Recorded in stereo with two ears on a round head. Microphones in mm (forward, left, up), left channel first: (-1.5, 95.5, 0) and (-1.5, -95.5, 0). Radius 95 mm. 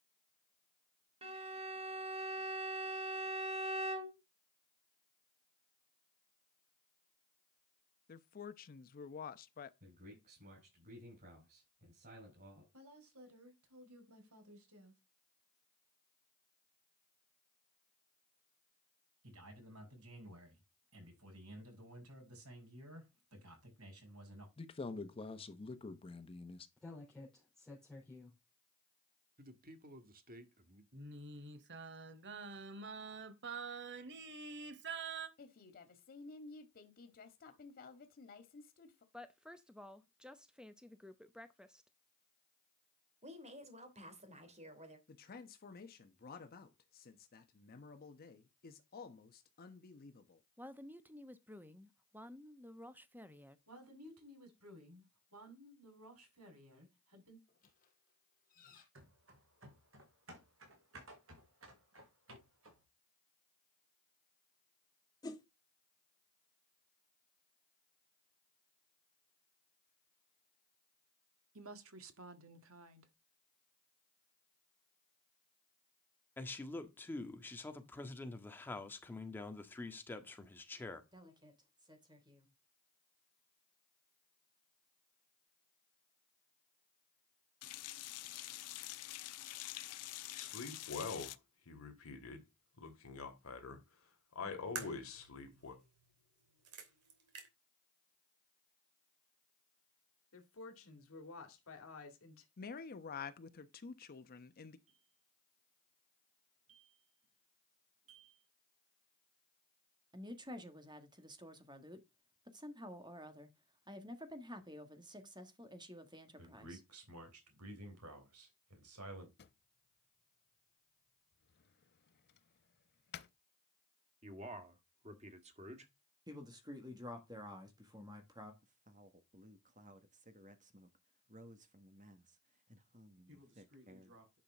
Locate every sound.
1.2 s a violin: 30° right (ahead or behind), 1.5 m
8.1 s a woman speaking: 45° left (ahead or behind), 0.7 m
9.8 s a man speaking: 45° right (ahead or behind), 5 m
12.7 s a woman speaking: 75° right (ahead or behind), 4 m
19.2 s a man speaking: 75° right (ahead or behind), 7 m
24.6 s a man speaking: 25° left (ahead or behind), 1.1 m
26.8 s a woman speaking: 5° left (ahead or behind), 3.5 m
29.4 s a man speaking: 45° right (ahead or behind), 1.8 m
30.9 s singing: 55° right (ahead or behind), 1.0 m
35.4 s a woman speaking: 45° left (ahead or behind), 1.5 m
39.1 s a woman speaking: 5° right (ahead or behind), 0.7 m
43.2 s a woman speaking: 30° right (ahead or behind), 3 m
45.1 s a man speaking: 45° left (ahead or behind), 1.2 m
50.6 s a woman speaking: 10° right (ahead or behind), 0.9 m
53.7 s a woman speaking: 80° right, 6 m
57.5 s a squeak: 40° left (ahead or behind), 3 m
59.0 s running footsteps: 65° right (ahead or behind), 3 m; by 62.8 s 70° right (ahead or behind), 6 m
65.2 s a whoosh: 20° left (ahead or behind), 1.3 m
71.5 s a woman speaking: 70° right (ahead or behind), 1.7 m
76.4 s a man speaking: 10° left (ahead or behind), 1.5 m
81.1 s a woman speaking: 20° right (ahead or behind), 3.5 m
87.6 s a running tap: 80° left, 0.7 m
90.4 s a man speaking: 70° left (ahead or behind), 2.5 m
94.8 s a crack: 80° right, 3 m
100.3 s a woman speaking: 70° left (ahead or behind), 2.5 m
102.6 s a woman speaking: 45° left (ahead or behind), 1.1 m
104.9 s a bell: 75° right (ahead or behind), 5.5 m
110.1 s a woman speaking: 20° right (ahead or behind), 1.5 m
116.4 s a man speaking: 75° right (ahead or behind), 3 m
119.4 s a drawer: 50° left (ahead or behind), 0.8 m
124.2 s a man speaking: 35° right (ahead or behind), 2.0 m
126.3 s a man speaking: 20° right (ahead or behind), 1.6 m
128.6 s a man speaking: 35° right (ahead or behind), 1.5 m
133.3 s a man speaking: 60° right (ahead or behind), 6 m